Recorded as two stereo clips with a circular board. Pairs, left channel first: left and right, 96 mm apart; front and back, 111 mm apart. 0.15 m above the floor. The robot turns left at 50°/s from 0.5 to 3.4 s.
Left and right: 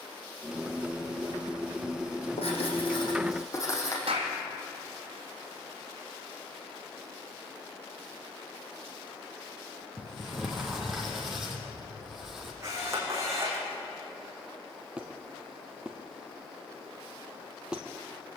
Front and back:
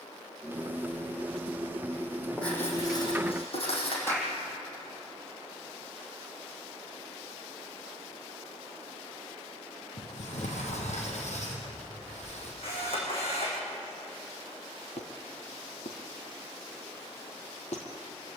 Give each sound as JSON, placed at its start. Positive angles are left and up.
{"t": 2.4, "sound": "writing", "azimuth_deg": 85, "distance_m": 5.5}
{"t": 4.1, "sound": "a clap", "azimuth_deg": -70, "distance_m": 4.0}
{"t": 10.0, "sound": "a sliding door", "azimuth_deg": 0, "distance_m": 4.0}
{"t": 12.6, "sound": "a camera shutter", "azimuth_deg": -30, "distance_m": 7.0}
{"t": 15.0, "sound": "a squeak", "azimuth_deg": -10, "distance_m": 2.5}